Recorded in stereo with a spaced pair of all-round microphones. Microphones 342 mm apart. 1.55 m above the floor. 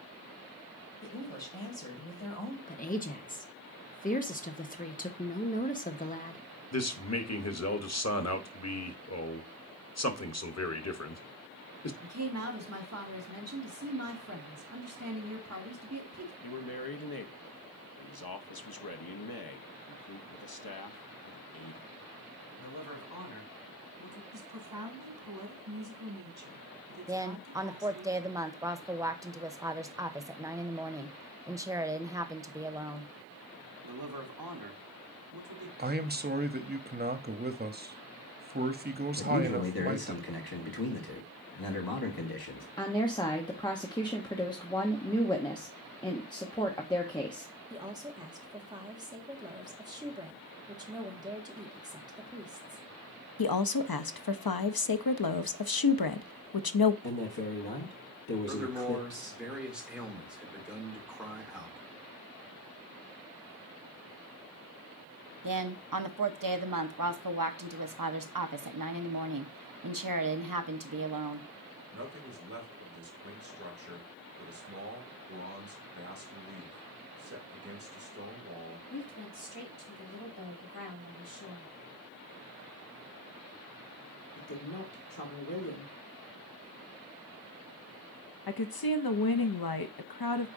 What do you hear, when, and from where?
1.0 s a woman speaking: 55° left (ahead or behind), 4 m
2.7 s a woman speaking: 20° left (ahead or behind), 1.0 m
6.7 s a man speaking: 45° left (ahead or behind), 0.9 m
12.0 s a woman speaking: 45° right (ahead or behind), 2.0 m
16.4 s a man speaking: 75° left (ahead or behind), 0.9 m
22.6 s a man speaking: 60° left (ahead or behind), 2 m
24.3 s a woman speaking: 85° right, 2 m
27.1 s a woman speaking: 10° right (ahead or behind), 0.7 m
33.8 s a man speaking: 75° right (ahead or behind), 1.2 m
35.8 s a man speaking: 25° right (ahead or behind), 0.7 m
39.1 s a man speaking: 80° left, 1.3 m
42.8 s a woman speaking: 10° left (ahead or behind), 0.8 m
47.7 s a woman speaking: 10° right (ahead or behind), 1.6 m
53.4 s a woman speaking: 75° left (ahead or behind), 0.6 m
57.0 s a man speaking: 85° left, 1.2 m
58.5 s a man speaking: 5° right (ahead or behind), 2.5 m
65.4 s a woman speaking: 60° right (ahead or behind), 0.9 m
71.9 s a man speaking: 40° right (ahead or behind), 2 m
78.9 s a woman speaking: 75° left (ahead or behind), 4.5 m
84.4 s a woman speaking: 60° left (ahead or behind), 1.3 m
88.5 s a woman speaking: 75° left (ahead or behind), 0.6 m